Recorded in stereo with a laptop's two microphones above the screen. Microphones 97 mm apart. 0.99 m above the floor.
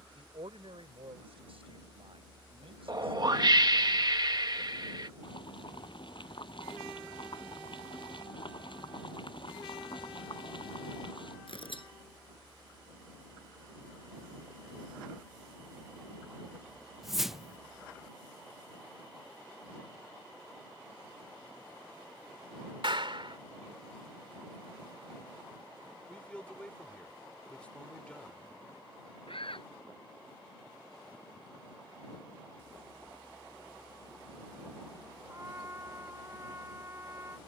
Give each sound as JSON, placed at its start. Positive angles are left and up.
{"t": 0.1, "sound": "a man speaking", "side_deg": -80}
{"t": 2.9, "sound": "a whoosh", "side_deg": -50}
{"t": 5.2, "sound": "boiling", "side_deg": 60}
{"t": 11.5, "sound": "tearing paper", "side_deg": 70}
{"t": 17.0, "sound": "a whoosh", "side_deg": -5}
{"t": 22.8, "sound": "a clap", "side_deg": -65}
{"t": 26.1, "sound": "a man speaking", "side_deg": 10}
{"t": 29.3, "sound": "a shout", "side_deg": 70}
{"t": 35.3, "sound": "a trumpet", "side_deg": -30}